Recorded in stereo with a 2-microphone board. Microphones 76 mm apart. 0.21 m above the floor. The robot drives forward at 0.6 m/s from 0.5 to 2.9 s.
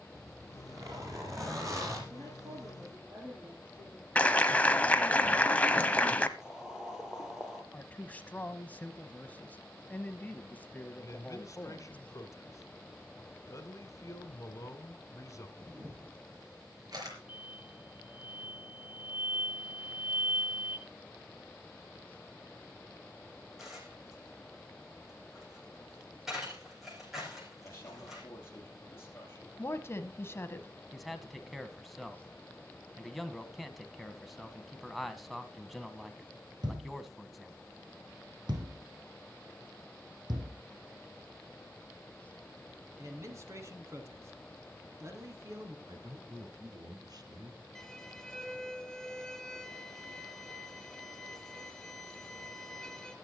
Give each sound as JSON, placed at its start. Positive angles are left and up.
{"t": 0.1, "sound": "a zipper", "side_deg": -50, "distance_m": 4.0}
{"t": 2.1, "sound": "a woman speaking", "side_deg": -80, "distance_m": 8.0}
{"t": 4.2, "sound": "a clap", "side_deg": 20, "distance_m": 0.8}
{"t": 6.4, "sound": "boiling", "side_deg": -10, "distance_m": 2.0}
{"t": 7.7, "sound": "a man speaking", "side_deg": 20, "distance_m": 1.1}
{"t": 11.0, "sound": "a man speaking", "side_deg": 45, "distance_m": 1.6}
{"t": 15.6, "sound": "a camera shutter", "side_deg": -55, "distance_m": 4.5}
{"t": 17.3, "sound": "an explosion", "side_deg": -20, "distance_m": 0.8}
{"t": 23.6, "sound": "dishes clattering", "side_deg": -5, "distance_m": 8.5}
{"t": 27.6, "sound": "a man speaking", "side_deg": 30, "distance_m": 4.5}
{"t": 29.6, "sound": "a woman speaking", "side_deg": 35, "distance_m": 1.1}
{"t": 30.9, "sound": "a man speaking", "side_deg": 0, "distance_m": 1.2}
{"t": 36.6, "sound": "a thud", "side_deg": -70, "distance_m": 2.0}
{"t": 43.0, "sound": "a man speaking", "side_deg": -40, "distance_m": 2.0}
{"t": 45.9, "sound": "a man speaking", "side_deg": -60, "distance_m": 3.0}
{"t": 47.8, "sound": "a violin", "side_deg": 10, "distance_m": 1.0}